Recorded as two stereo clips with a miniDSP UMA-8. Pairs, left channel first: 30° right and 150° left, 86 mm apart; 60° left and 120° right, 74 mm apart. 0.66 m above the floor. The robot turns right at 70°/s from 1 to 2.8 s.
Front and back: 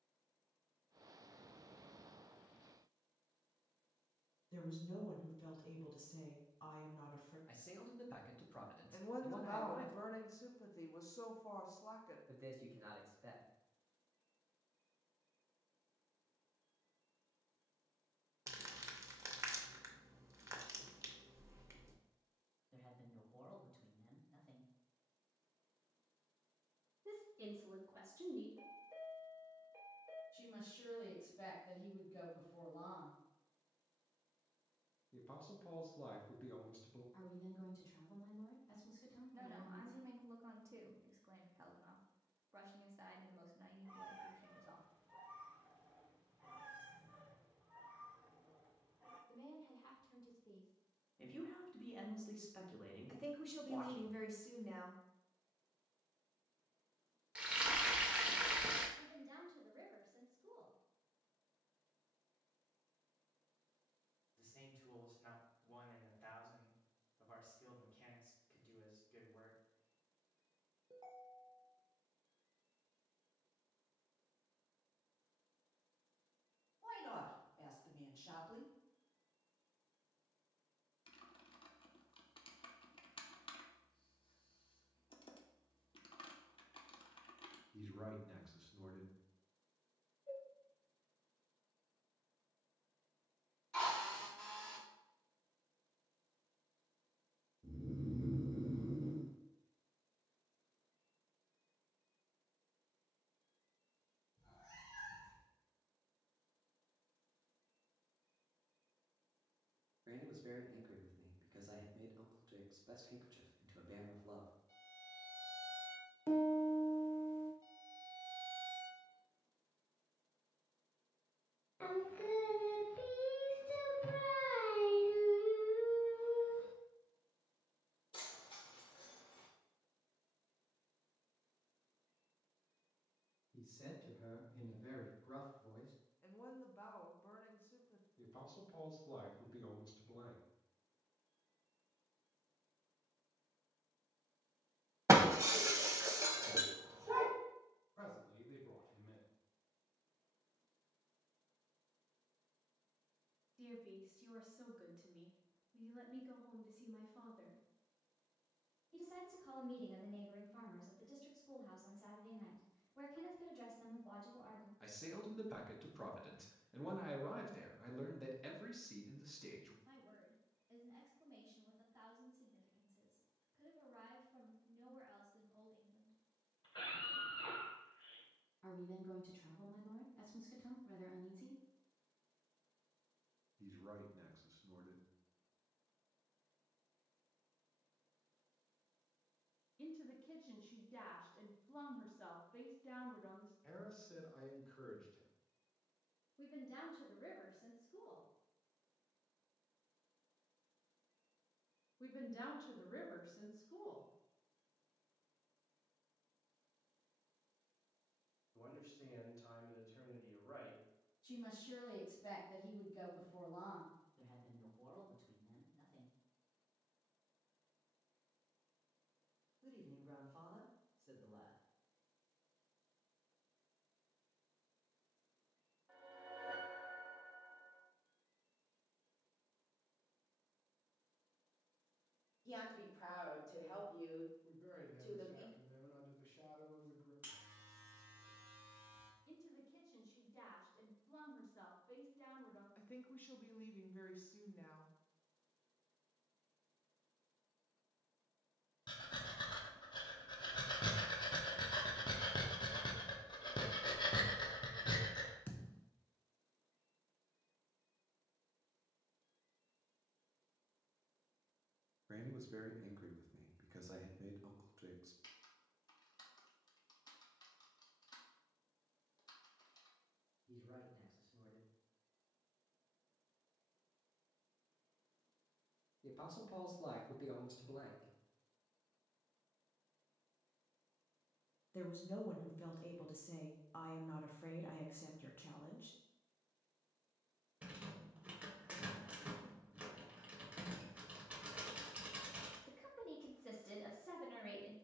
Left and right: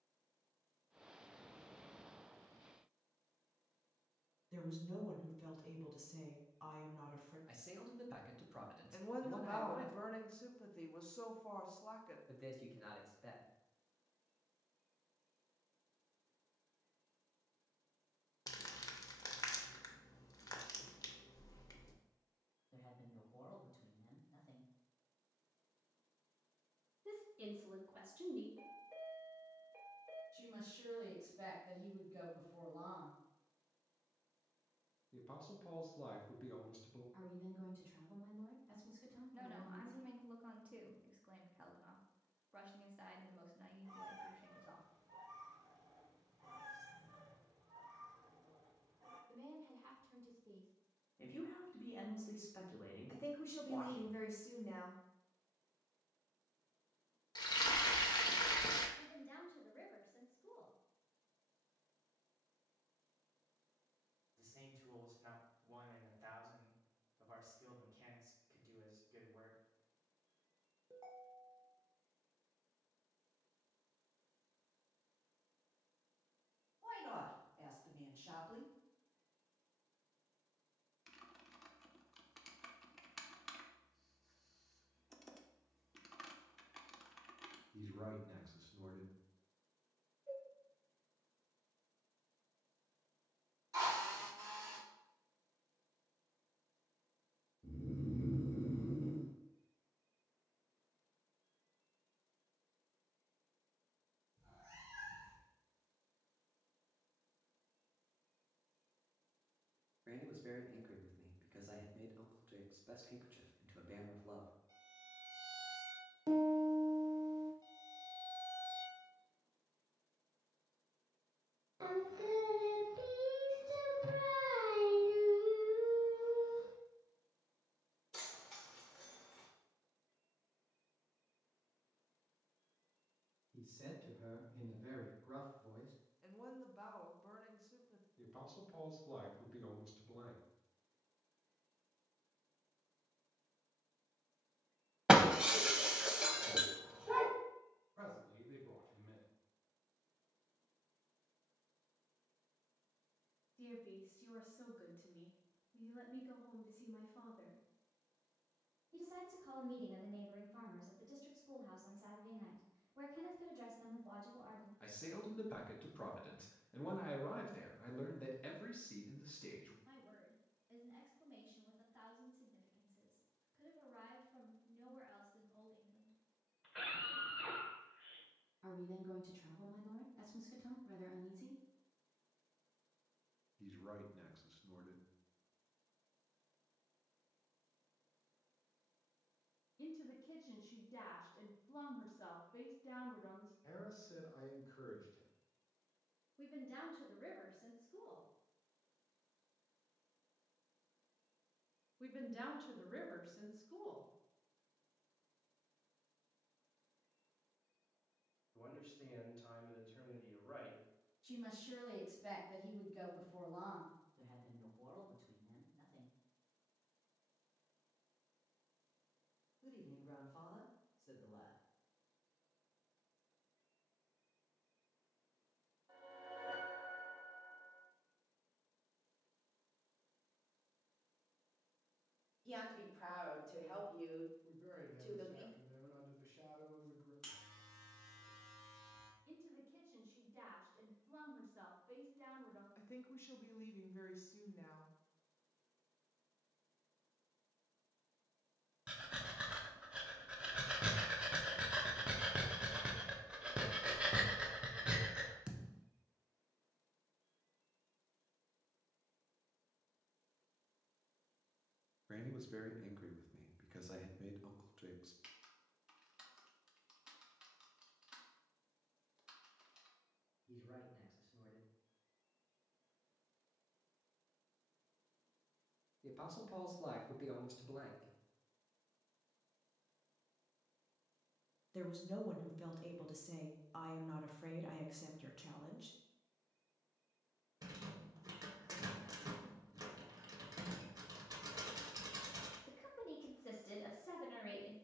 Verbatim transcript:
There was no one who felt able to say, "I am not afraid." I sailed in the packet to Providence, And when and the when I bow of arrived, burning sympathy was so far slackened. But this you cannot expect. There had been no quarrel between them, nothing. This insolent question need... She must surely expect that he would go before long. The Apostle Paul's life would be almost a bore. Are we then going to travel, my lord? asked Mousqueton. No, no, I'm coming to look on too, exclaimed Caliban, brushing aside in the most naive way brushing is off. The man had half turned his face. If you have to be endlessly speculating... I think we shall be walking. leaving very soon now. I've been down to the river since school. The same tools, not one in a thousand of our skilled mechanics could do as good work. Why not? Asked the man sharply. He's right, Naxa snorted. Granny was very angry with me because I had made Uncle Jake's best handkerchief into a banner of love. I'm gonna be surprised. He said to her in a very gruff voice, and when the bow of burning sympathy... The Apostle Paul's life would be almost a blank. Presently they brought him mail. Dear Beast, you are so good to me. Will you let me go home to see my father? He decides to call a meeting of the neighboring farmers at the district schoolhouse on Saturday night, where Kenneth could address them with logical arguments. I sailed in the packet to Providence, and when I arrived there, I learned that every seat in the stage... My word is an exclamation with a thousand significances. Could have arrived from nowhere else than Old England. Are we then going to travel, my lord? asked Mousqueton, rather uneasy. He's right, Naxa snorted. Into the kitchen she dashed and flung herself face downward on the... Harris said I encouraged him. We've been down to the river since school. We've been down to the river since school. To understand time and eternity aright, she must surely expect that he would go before long. There had been no quarrel between them, nothing. Good evening, grandfather, said the lad. He ought to be proud to help you. We buried him to this the afternoon under the shadow of the grave. Into the kitchen she dashed and flung herself face downward on... I think we shall be leaving very soon now. Granny was very angry with me because I had made Uncle Jake's... He's right, Naxa snorted. The Apostle Paul's life would be almost a blank. There was no one who felt able to say, "I am not afraid, I accept your challenge." The company consisted of seven or eight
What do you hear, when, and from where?
4.5 s a woman speaking: 35° right, 2 m
7.5 s a man speaking: 55° right, 0.8 m
8.9 s a woman speaking: 10° right, 0.7 m
12.3 s a man speaking: 150° left, 0.9 m
18.5 s crumpling: 95° left, 0.6 m
22.7 s a man speaking: 50° left, 1.2 m
27.1 s a woman speaking: 175° right, 1.4 m
28.6 s a chime: 165° right, 1.1 m
30.3 s a woman speaking: 90° right, 2.5 m
35.1 s a man speaking: 10° left, 0.8 m
37.1 s a woman speaking: 65° right, 1.6 m
39.3 s a woman speaking: 175° left, 0.8 m
43.9 s a squeak: 140° right, 1.2 m
49.3 s a woman speaking: 70° right, 1.5 m
51.2 s a woman speaking: 45° left, 1.1 m
53.1 s a woman speaking: 60° left, 1.2 m
57.4 s frying: 75° left, 0.6 m
59.0 s a woman speaking: 115° left, 1.0 m
64.4 s a man speaking: 95° right, 1.8 m
70.9 s a ringtone: 175° right, 0.7 m
76.8 s a woman speaking: 70° right, 2 m
81.1 s typing on a keyboard: 25° right, 0.5 m
87.7 s a man speaking: 125° right, 1.0 m
90.3 s a cowbell: 25° right, 1.8 m
93.7 s a drill: 105° right, 1.5 m
97.6 s snoring: 115° left, 0.9 m
104.4 s a cat meowing: 70° right, 2.5 m
110.1 s a man speaking: 175° left, 1.0 m
114.7 s a violin: 85° right, 1.7 m
116.3 s a piano: 90° right, 0.6 m
117.6 s a violin: 100° left, 0.6 m
121.8 s singing: 100° right, 0.5 m
128.1 s keys jangling: 25° right, 1.2 m
133.5 s a man speaking: 65° right, 2.5 m
136.2 s a woman speaking: 30° right, 0.6 m
138.2 s a man speaking: 35° right, 1.9 m
145.1 s breaking glass: 170° left, 0.5 m
148.0 s a man speaking: 85° right, 2.5 m
153.6 s a woman speaking: 75° left, 1.3 m
158.9 s a woman speaking: 115° right, 1.7 m
164.8 s a man speaking: 55° left, 0.8 m
169.8 s a woman speaking: 175° right, 1.7 m
176.6 s a scream: 35° right, 1.9 m
178.6 s a woman speaking: 95° right, 2.5 m
183.6 s a man speaking: 155° left, 0.7 m
189.8 s a woman speaking: 50° left, 0.7 m
193.6 s a man speaking: 50° left, 1.0 m
196.4 s a woman speaking: 10° right, 0.9 m
202.0 s a woman speaking: 30° right, 0.9 m
208.6 s a man speaking: 10° right, 1.4 m
211.2 s a woman speaking: 30° right, 2.0 m
214.2 s a man speaking: 90° right, 1.9 m
219.6 s a man speaking: 90° left, 1.4 m
225.9 s a whoosh: 135° right, 1.0 m
232.4 s a woman speaking: 20° right, 1.5 m
234.4 s a man speaking: 85° right, 1.5 m
237.2 s a buzzer: 130° left, 1.1 m
239.3 s a woman speaking: 70° right, 1.4 m
242.8 s a woman speaking: 30° left, 0.6 m
248.9 s breathing: 45° right, 0.5 m
255.5 s a thud: 65° right, 0.6 m
262.1 s a man speaking: 160° left, 0.7 m
265.2 s typing on a keyboard: 45° right, 0.7 m
270.5 s a man speaking: 160° left, 1.3 m
276.0 s a man speaking: 25° right, 1.0 m
281.7 s a woman speaking: 25° right, 0.6 m
287.6 s a rattle: 140° right, 0.6 m
292.7 s a woman speaking: 50° left, 1.0 m